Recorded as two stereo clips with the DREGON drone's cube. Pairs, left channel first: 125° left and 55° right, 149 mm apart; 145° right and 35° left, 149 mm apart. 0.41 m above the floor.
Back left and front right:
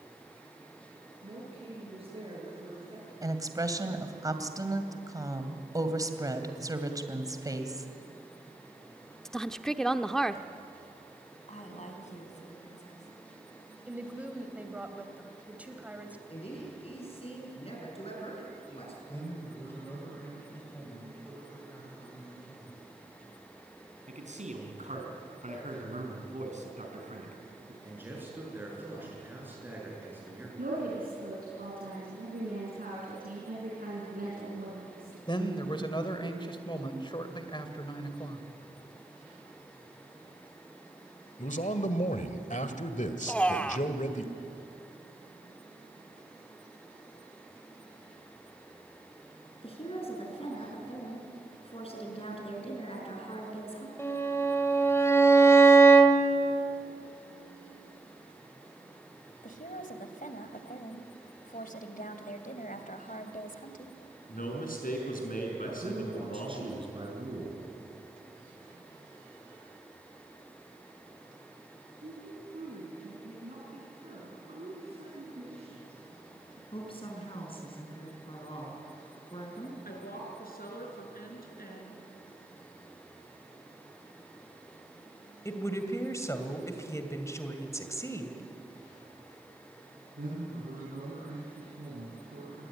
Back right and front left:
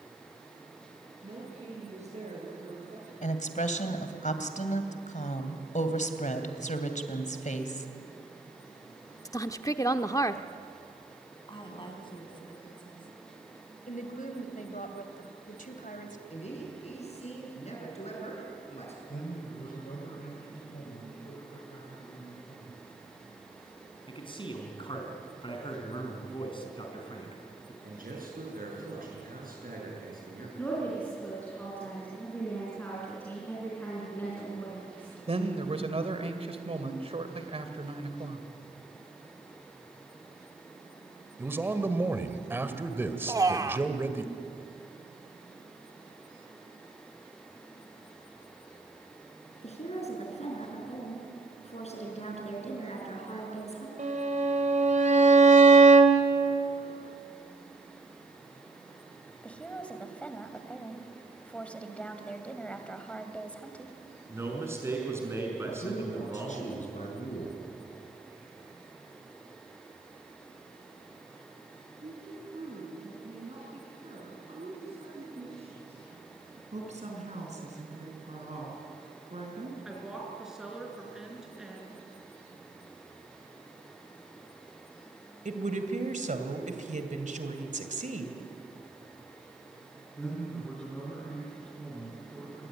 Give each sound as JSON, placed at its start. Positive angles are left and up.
{"t": 1.2, "sound": "a woman speaking", "azimuth_deg": -10, "distance_m": 9.0}
{"t": 3.2, "sound": "a woman speaking", "azimuth_deg": -120, "distance_m": 2.5}
{"t": 9.2, "sound": "a woman speaking", "azimuth_deg": -155, "distance_m": 0.8}
{"t": 11.5, "sound": "a woman speaking", "azimuth_deg": 160, "distance_m": 4.5}
{"t": 13.9, "sound": "a woman speaking", "azimuth_deg": -135, "distance_m": 2.5}
{"t": 16.3, "sound": "a man speaking", "azimuth_deg": 175, "distance_m": 7.5}
{"t": 19.1, "sound": "a man speaking", "azimuth_deg": -160, "distance_m": 10.0}
{"t": 24.1, "sound": "a man speaking", "azimuth_deg": -90, "distance_m": 4.5}
{"t": 27.8, "sound": "a man speaking", "azimuth_deg": 20, "distance_m": 7.5}
{"t": 30.6, "sound": "a woman speaking", "azimuth_deg": -70, "distance_m": 5.0}
{"t": 35.3, "sound": "a man speaking", "azimuth_deg": 75, "distance_m": 2.0}
{"t": 41.4, "sound": "a man speaking", "azimuth_deg": 105, "distance_m": 1.7}
{"t": 43.3, "sound": "a man speaking", "azimuth_deg": 55, "distance_m": 1.0}
{"t": 49.6, "sound": "a woman speaking", "azimuth_deg": 175, "distance_m": 6.0}
{"t": 54.0, "sound": "a violin", "azimuth_deg": 55, "distance_m": 2.0}
{"t": 59.4, "sound": "a woman speaking", "azimuth_deg": 135, "distance_m": 2.5}
{"t": 64.3, "sound": "a man speaking", "azimuth_deg": 105, "distance_m": 6.0}
{"t": 65.6, "sound": "a man speaking", "azimuth_deg": -110, "distance_m": 6.0}
{"t": 72.0, "sound": "a woman speaking", "azimuth_deg": -10, "distance_m": 5.0}
{"t": 76.7, "sound": "a woman speaking", "azimuth_deg": 70, "distance_m": 5.5}
{"t": 79.8, "sound": "a woman speaking", "azimuth_deg": 120, "distance_m": 5.0}
{"t": 85.5, "sound": "a woman speaking", "azimuth_deg": 55, "distance_m": 2.5}
{"t": 90.2, "sound": "a man speaking", "azimuth_deg": -60, "distance_m": 6.0}